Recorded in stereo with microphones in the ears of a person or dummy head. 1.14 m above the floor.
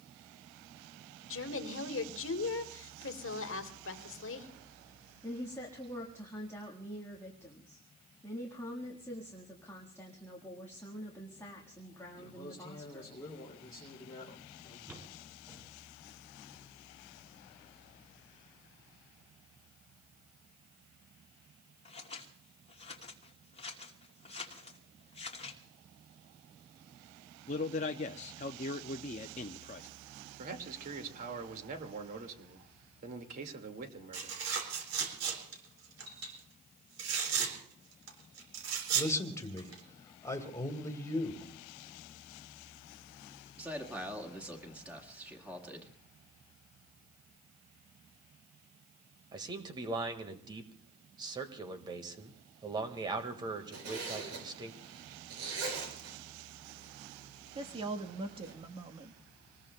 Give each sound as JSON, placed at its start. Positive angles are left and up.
{"t": 1.3, "sound": "a woman speaking", "side_deg": 65, "distance_m": 1.4}
{"t": 5.2, "sound": "a woman speaking", "side_deg": 15, "distance_m": 1.5}
{"t": 12.2, "sound": "a man speaking", "side_deg": 20, "distance_m": 3.0}
{"t": 14.9, "sound": "footsteps", "side_deg": -15, "distance_m": 5.0}
{"t": 21.9, "sound": "scissors", "side_deg": 35, "distance_m": 1.4}
{"t": 27.5, "sound": "a man speaking", "side_deg": 35, "distance_m": 0.5}
{"t": 30.4, "sound": "a man speaking", "side_deg": -45, "distance_m": 1.9}
{"t": 34.1, "sound": "tearing paper", "side_deg": -80, "distance_m": 5.0}
{"t": 38.9, "sound": "a man speaking", "side_deg": 20, "distance_m": 1.6}
{"t": 43.6, "sound": "a man speaking", "side_deg": -10, "distance_m": 1.8}
{"t": 49.3, "sound": "a man speaking", "side_deg": -25, "distance_m": 1.4}
{"t": 53.7, "sound": "a zipper", "side_deg": -80, "distance_m": 5.5}
{"t": 57.5, "sound": "a woman speaking", "side_deg": -30, "distance_m": 1.2}